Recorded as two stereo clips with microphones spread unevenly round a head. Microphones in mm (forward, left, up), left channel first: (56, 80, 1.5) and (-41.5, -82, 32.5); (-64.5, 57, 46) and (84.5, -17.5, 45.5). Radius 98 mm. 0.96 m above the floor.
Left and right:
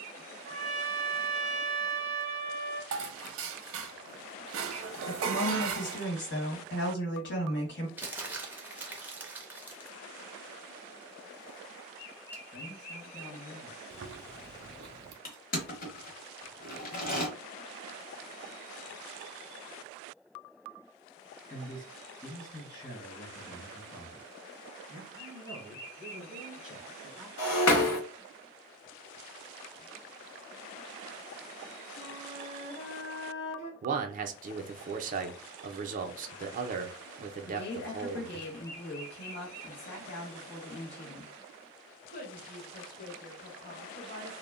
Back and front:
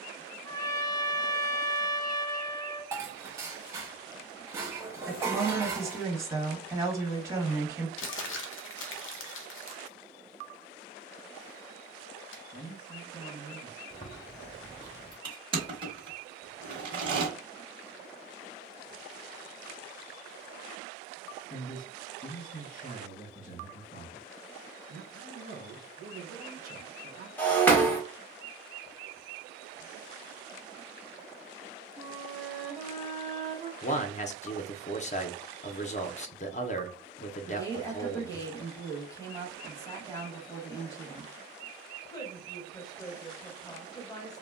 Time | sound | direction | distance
0.5 | a trumpet | 160° right | 0.7 m
2.9 | dishes clattering | 105° right | 0.5 m
5.1 | a woman speaking | 45° left | 1.5 m
8.0 | crumpling | 155° left | 0.6 m
12.5 | a man speaking | 120° left | 1.3 m
13.9 | chewing | 140° right | 0.6 m
15.2 | crushing | 25° left | 0.9 m
21.5 | a man speaking | 120° left | 1.4 m
24.9 | a man speaking | 30° right | 1.0 m
27.4 | breaking glass | 75° left | 0.9 m
32.0 | a flute | 30° left | 0.8 m
33.8 | a man speaking | 170° right | 0.5 m
37.5 | a woman speaking | 85° left | 1.1 m
42.1 | a woman speaking | 90° left | 1.1 m